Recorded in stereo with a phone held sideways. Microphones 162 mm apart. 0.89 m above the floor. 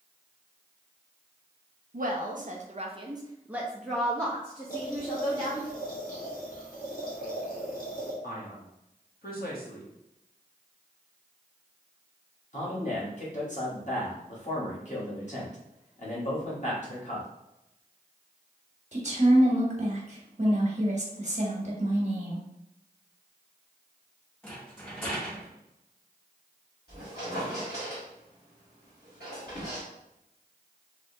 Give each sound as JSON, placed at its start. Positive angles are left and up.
{"t": 1.9, "sound": "a woman speaking", "side_deg": -60, "distance_m": 0.8}
{"t": 4.7, "sound": "boiling", "side_deg": 65, "distance_m": 1.1}
{"t": 8.2, "sound": "a man speaking", "side_deg": 65, "distance_m": 1.0}
{"t": 12.5, "sound": "a man speaking", "side_deg": 50, "distance_m": 1.2}
{"t": 18.9, "sound": "a woman speaking", "side_deg": -45, "distance_m": 1.1}
{"t": 24.4, "sound": "a rattle", "side_deg": 10, "distance_m": 2.0}
{"t": 26.9, "sound": "a squeak", "side_deg": 80, "distance_m": 2.0}